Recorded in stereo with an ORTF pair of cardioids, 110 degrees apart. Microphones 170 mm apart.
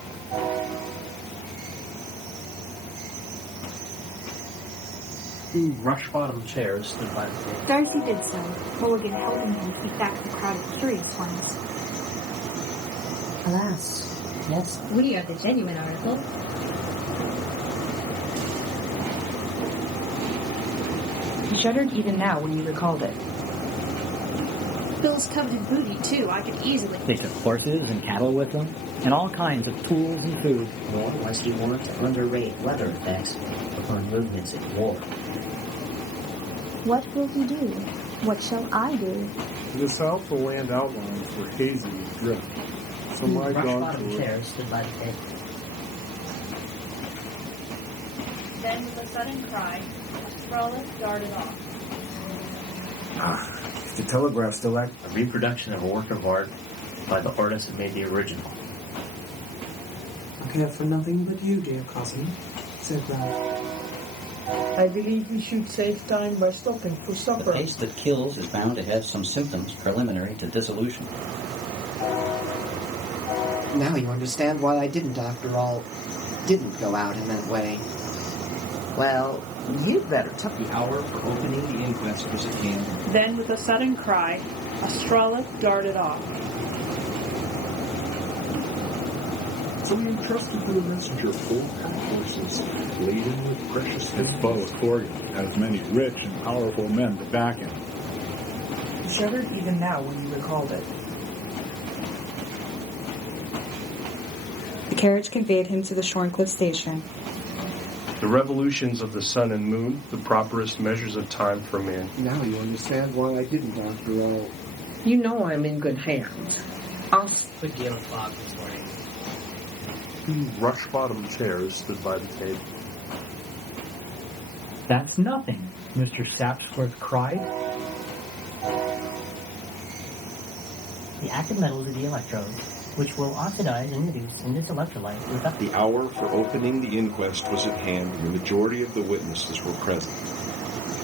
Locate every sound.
5.5 s a man speaking: 20° left, 2.0 m; by 7.6 s 20° right, 2 m
7.7 s a woman speaking: 10° right, 1.4 m
13.4 s a woman speaking: 70° right, 0.9 m
14.9 s a woman speaking: 55° left, 1.3 m
21.5 s a woman speaking: 5° left, 1.0 m
25.0 s a woman speaking: 55° right, 0.6 m
27.1 s a man speaking: 10° right, 0.5 m
30.9 s a man speaking: 30° left, 2.5 m
36.9 s a woman speaking: 25° right, 0.6 m
39.7 s a man speaking: 15° left, 0.9 m
43.3 s a man speaking: 65° left, 0.8 m
48.5 s a woman speaking: 30° left, 2.5 m
53.2 s a man speaking: 15° left, 1.3 m
55.0 s a man speaking: 55° left, 1.3 m
60.4 s a woman speaking: 70° left, 1.4 m
64.8 s a woman speaking: 55° right, 0.9 m
67.4 s a man speaking: 40° right, 1.2 m
73.7 s a man speaking: 5° right, 1.4 m
79.0 s a woman speaking: 20° left, 0.9 m
80.6 s a man speaking: 30° right, 1.5 m
83.1 s a woman speaking: 50° right, 0.7 m
89.8 s a man speaking: 40° left, 1.9 m
94.2 s a man speaking: 10° left, 0.6 m
99.0 s a woman speaking: 15° right, 1.7 m
104.9 s a woman speaking: 35° left, 0.7 m
108.2 s a man speaking: 5° left, 1.1 m
112.2 s a man speaking: 65° right, 0.5 m
115.0 s a woman speaking: 5° right, 1.0 m
117.6 s a man speaking: 5° right, 2 m
120.3 s a man speaking: 20° left, 0.7 m
124.9 s a man speaking: 10° left, 1.5 m
131.2 s a man speaking: 10° left, 2 m
135.6 s a man speaking: 40° right, 0.8 m